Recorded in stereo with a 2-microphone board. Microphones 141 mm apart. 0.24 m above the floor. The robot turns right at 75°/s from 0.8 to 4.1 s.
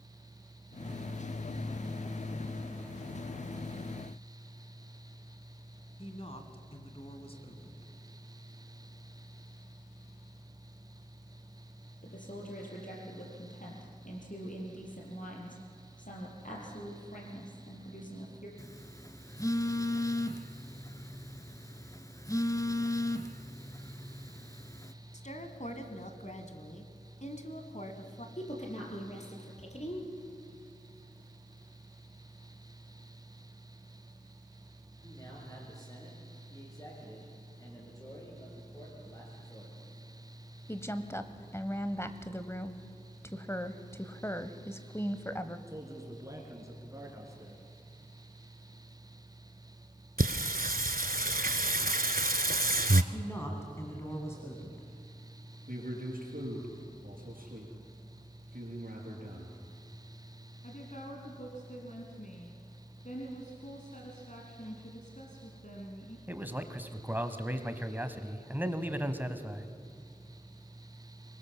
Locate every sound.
6.0 s a woman speaking: 40° left (ahead or behind), 2 m
12.0 s a woman speaking: 65° left (ahead or behind), 5 m
18.6 s a phone buzzing: 25° left (ahead or behind), 0.7 m
25.1 s a woman speaking: 55° left (ahead or behind), 1.7 m
28.4 s a woman speaking: 50° left (ahead or behind), 4.5 m
35.0 s a man speaking: 25° left (ahead or behind), 6 m
40.7 s a woman speaking: 20° left (ahead or behind), 0.9 m
45.7 s a man speaking: 20° right (ahead or behind), 4 m
50.2 s singing: 80° right, 0.9 m
53.1 s a woman speaking: 20° left (ahead or behind), 2.5 m
55.7 s a man speaking: 75° right (ahead or behind), 5 m
60.6 s a woman speaking: 60° left (ahead or behind), 2 m
66.3 s a man speaking: 10° right (ahead or behind), 1.2 m